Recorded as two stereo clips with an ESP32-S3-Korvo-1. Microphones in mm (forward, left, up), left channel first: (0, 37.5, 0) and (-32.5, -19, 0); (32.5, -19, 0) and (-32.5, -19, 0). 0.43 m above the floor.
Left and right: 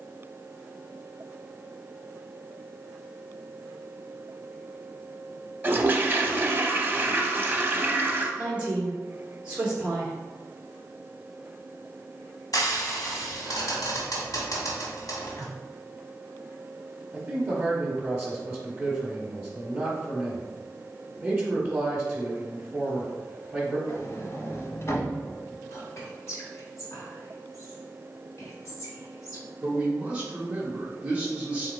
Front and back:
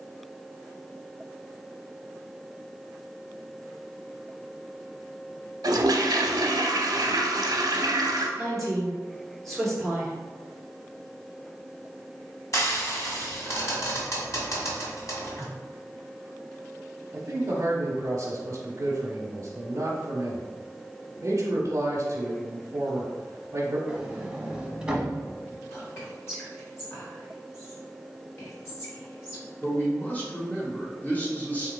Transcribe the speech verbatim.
nineteen. Swiss pie. I think the hardening process must be good for animals, though not for men. Nature replies to it in the form of micro... Look into its eyes. It sees... But we must remember, this is a...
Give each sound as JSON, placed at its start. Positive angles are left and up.
{"t": 5.6, "sound": "a toilet flushing", "azimuth_deg": 180, "distance_m": 0.5}
{"t": 8.4, "sound": "a woman speaking", "azimuth_deg": -90, "distance_m": 0.8}
{"t": 12.5, "sound": "frying", "azimuth_deg": 35, "distance_m": 1.3}
{"t": 17.1, "sound": "a man speaking", "azimuth_deg": -175, "distance_m": 1.0}
{"t": 23.9, "sound": "a sliding door", "azimuth_deg": 100, "distance_m": 0.8}
{"t": 25.7, "sound": "whispering", "azimuth_deg": 35, "distance_m": 1.3}
{"t": 29.6, "sound": "a man speaking", "azimuth_deg": -60, "distance_m": 1.3}